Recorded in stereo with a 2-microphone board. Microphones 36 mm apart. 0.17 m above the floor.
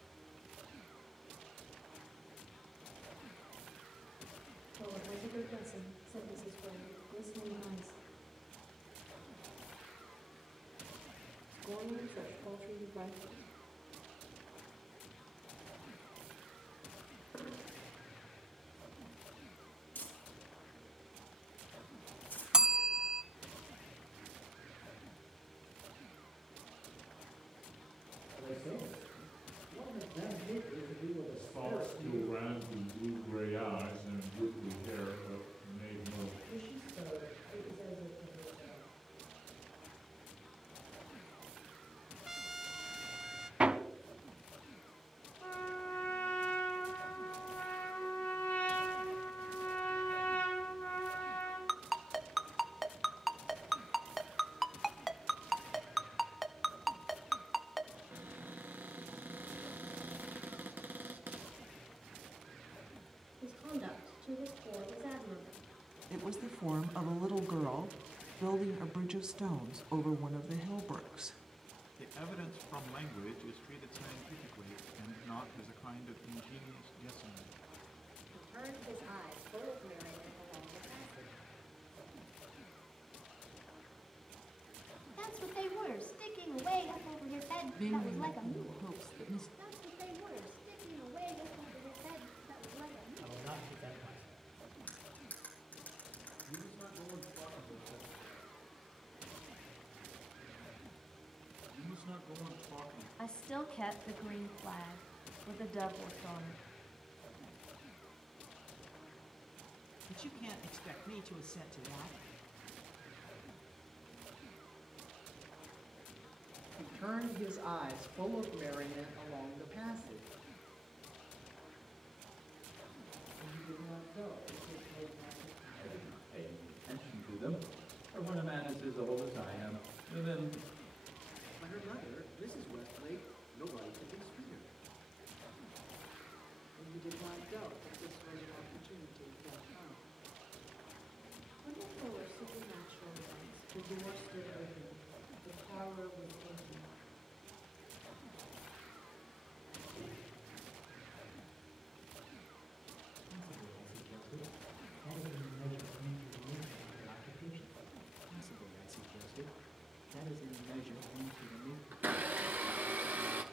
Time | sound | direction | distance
4.8 | a woman speaking | 5° right (ahead or behind) | 6.5 m
11.5 | a woman speaking | 60° right (ahead or behind) | 4 m
17.3 | a dropped coin | 60° left (ahead or behind) | 5.5 m
19.9 | crumpling | 65° left (ahead or behind) | 3 m
22.5 | a bell | 20° right (ahead or behind) | 0.5 m
28.4 | a man speaking | 15° left (ahead or behind) | 3.5 m
31.3 | a man speaking | 30° left (ahead or behind) | 7.5 m
36.5 | a woman speaking | 15° left (ahead or behind) | 5.5 m
42.2 | a trumpet | 10° right (ahead or behind) | 0.5 m
43.6 | hammering | 30° right (ahead or behind) | 0.7 m
45.4 | a trumpet | 50° left (ahead or behind) | 4 m
51.7 | a ringtone | centre (ahead or behind) | 0.7 m
57.9 | a cupboard door | 60° right (ahead or behind) | 1.3 m
63.4 | a woman speaking | 30° right (ahead or behind) | 4.5 m
66.1 | a woman speaking | 20° right (ahead or behind) | 1.0 m
72.0 | a man speaking | 35° left (ahead or behind) | 1.3 m
78.3 | a woman speaking | 60° right (ahead or behind) | 4 m
85.2 | a woman speaking | 40° left (ahead or behind) | 1.6 m
87.8 | a woman speaking | 15° left (ahead or behind) | 1.5 m
89.6 | a woman speaking | 60° right (ahead or behind) | 3 m
93.2 | a man speaking | 65° right (ahead or behind) | 4.5 m
94.9 | cutlery clinking | 55° left (ahead or behind) | 4 m
96.5 | a man speaking | 65° left (ahead or behind) | 3.5 m
101.7 | a man speaking | 40° right (ahead or behind) | 2 m
103.2 | a woman speaking | 25° left (ahead or behind) | 1.1 m
110.1 | a man speaking | 25° left (ahead or behind) | 1.3 m
116.8 | a woman speaking | 25° right (ahead or behind) | 2.5 m
123.4 | a woman speaking | 30° left (ahead or behind) | 6 m
125.6 | a man speaking | 5° left (ahead or behind) | 9 m
131.6 | a man speaking | 35° left (ahead or behind) | 2.5 m
136.8 | a woman speaking | 15° left (ahead or behind) | 2.5 m
141.6 | a woman speaking | 50° right (ahead or behind) | 4 m
143.7 | a woman speaking | 40° left (ahead or behind) | 3 m
150.0 | a microwave | 75° left (ahead or behind) | 7 m
153.3 | a man speaking | 45° left (ahead or behind) | 2.5 m
158.3 | a man speaking | 5° left (ahead or behind) | 2.0 m
161.9 | a blender | 60° right (ahead or behind) | 1.8 m